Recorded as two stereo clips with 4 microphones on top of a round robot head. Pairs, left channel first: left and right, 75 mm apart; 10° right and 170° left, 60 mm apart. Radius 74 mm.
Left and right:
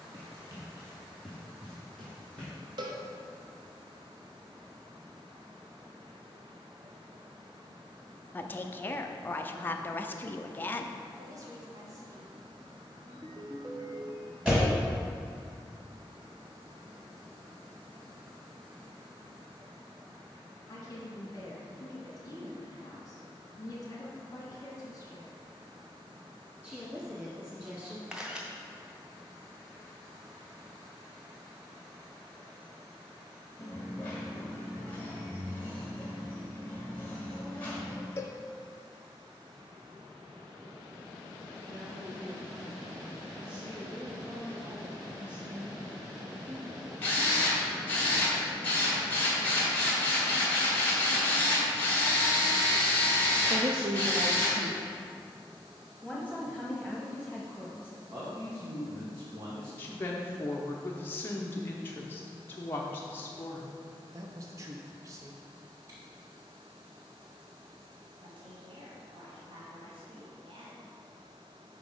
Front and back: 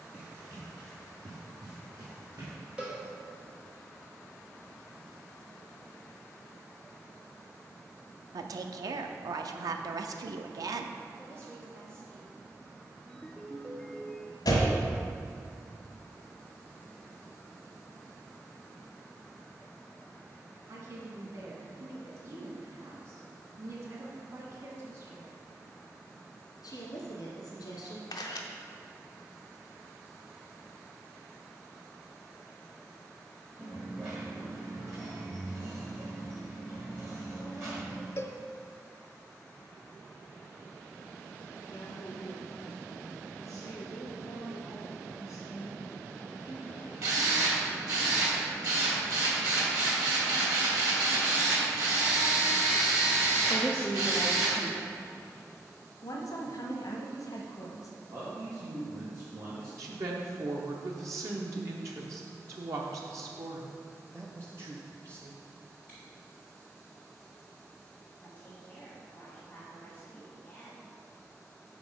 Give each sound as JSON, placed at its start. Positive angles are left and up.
{"t": 0.1, "sound": "running footsteps", "azimuth_deg": -105, "distance_m": 2.5}
{"t": 2.8, "sound": "a cowbell", "azimuth_deg": -115, "distance_m": 0.8}
{"t": 8.3, "sound": "a woman speaking", "azimuth_deg": 155, "distance_m": 0.6}
{"t": 11.2, "sound": "a woman speaking", "azimuth_deg": -135, "distance_m": 1.5}
{"t": 13.1, "sound": "a ringtone", "azimuth_deg": -90, "distance_m": 0.5}
{"t": 14.4, "sound": "a door slam", "azimuth_deg": -10, "distance_m": 1.1}
{"t": 20.7, "sound": "a woman speaking", "azimuth_deg": 135, "distance_m": 1.9}
{"t": 26.6, "sound": "a woman speaking", "azimuth_deg": -10, "distance_m": 1.5}
{"t": 28.1, "sound": "a camera shutter", "azimuth_deg": -10, "distance_m": 0.5}
{"t": 33.6, "sound": "a dropped coin", "azimuth_deg": 150, "distance_m": 1.5}
{"t": 38.2, "sound": "a cowbell", "azimuth_deg": 30, "distance_m": 0.5}
{"t": 41.6, "sound": "a woman speaking", "azimuth_deg": -60, "distance_m": 1.4}
{"t": 47.0, "sound": "a drill", "azimuth_deg": 155, "distance_m": 2.5}
{"t": 53.5, "sound": "a woman speaking", "azimuth_deg": -80, "distance_m": 0.5}
{"t": 56.0, "sound": "a woman speaking", "azimuth_deg": -5, "distance_m": 1.0}
{"t": 58.1, "sound": "a man speaking", "azimuth_deg": -145, "distance_m": 1.5}
{"t": 59.8, "sound": "a woman speaking", "azimuth_deg": 150, "distance_m": 0.7}
{"t": 64.1, "sound": "a man speaking", "azimuth_deg": -130, "distance_m": 0.6}
{"t": 65.9, "sound": "chewing", "azimuth_deg": -115, "distance_m": 1.4}
{"t": 68.2, "sound": "a woman speaking", "azimuth_deg": -85, "distance_m": 1.3}